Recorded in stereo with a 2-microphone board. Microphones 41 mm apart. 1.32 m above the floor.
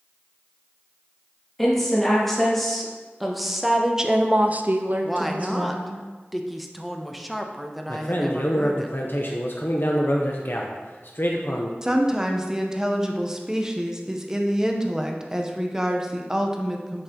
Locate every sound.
1.6 s a woman speaking: 10° left (ahead or behind), 2.5 m; by 6.0 s 30° right (ahead or behind), 1.2 m
5.0 s a woman speaking: centre (ahead or behind), 0.7 m
7.9 s a man speaking: 55° left (ahead or behind), 0.7 m
11.8 s a woman speaking: 15° right (ahead or behind), 0.8 m